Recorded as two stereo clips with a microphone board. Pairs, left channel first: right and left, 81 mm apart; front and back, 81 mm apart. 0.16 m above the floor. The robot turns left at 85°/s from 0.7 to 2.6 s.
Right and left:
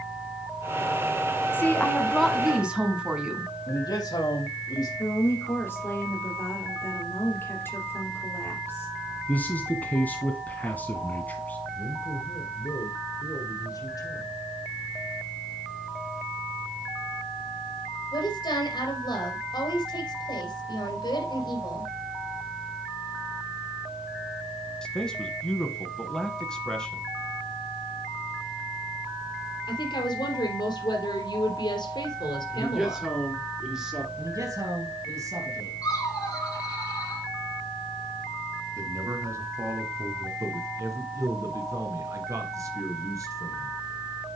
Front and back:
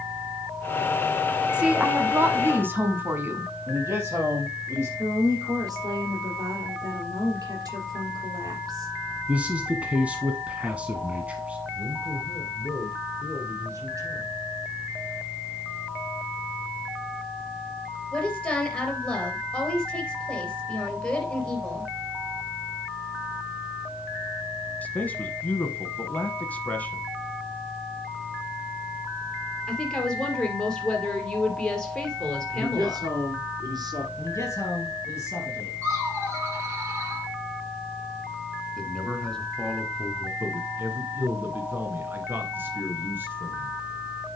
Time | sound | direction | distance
1.5 | a woman speaking | 115° right | 1.5 m
3.7 | a man speaking | 120° right | 5 m
5.0 | a woman speaking | 150° right | 3.5 m
9.3 | a man speaking | 130° right | 1.1 m
11.7 | a man speaking | 130° right | 6 m
18.1 | a woman speaking | 80° right | 3.5 m
24.8 | a man speaking | 25° right | 1.4 m
29.7 | a woman speaking | 85° right | 3 m
32.5 | a man speaking | 170° left | 2.5 m
34.2 | a man speaking | 50° left | 3.5 m
35.8 | laughter | 125° right | 4.5 m
38.8 | a man speaking | 75° left | 1.3 m
40.4 | a man speaking | 120° left | 2.5 m